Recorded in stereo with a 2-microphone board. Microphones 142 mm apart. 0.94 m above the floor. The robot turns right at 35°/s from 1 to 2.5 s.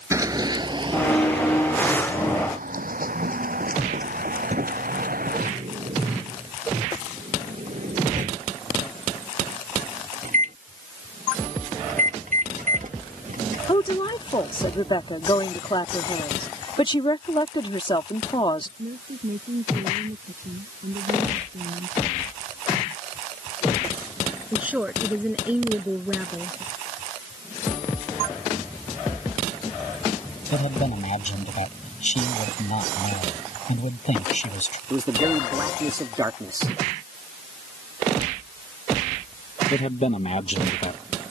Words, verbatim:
"How delightful," said Rebecca, going to clap her hands. But she recollected herself and paused. Nurse was making tea in the kitchen, and the room was in short, it is an amiable rabble. It had been imagined that she would not know, and would think she was true. It was the very blackness of darkness. It had been imagined that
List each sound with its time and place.
0.1 s running footsteps: 20° right (ahead or behind); by 5.5 s 80° right
4.5 s a sliding door: 60° right (ahead or behind)
10.2 s a microwave: 60° right (ahead or behind)
13.7 s a woman speaking: 35° left (ahead or behind)
18.8 s a woman speaking: 65° right (ahead or behind)
24.5 s a woman speaking: 10° right (ahead or behind)
30.5 s a man speaking: 55° left (ahead or behind)
34.9 s a man speaking: 25° right (ahead or behind)
39.7 s a man speaking: 45° left (ahead or behind)